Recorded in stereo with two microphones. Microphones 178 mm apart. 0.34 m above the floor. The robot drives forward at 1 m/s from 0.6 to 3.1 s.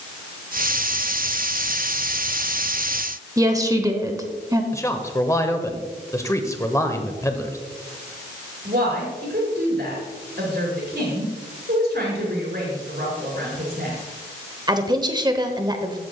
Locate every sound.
3.4 s a woman speaking: 20° right (ahead or behind), 0.9 m
4.7 s a man speaking: 15° left (ahead or behind), 0.9 m
8.7 s a woman speaking: 70° right (ahead or behind), 4.5 m
14.7 s a woman speaking: 25° right (ahead or behind), 0.9 m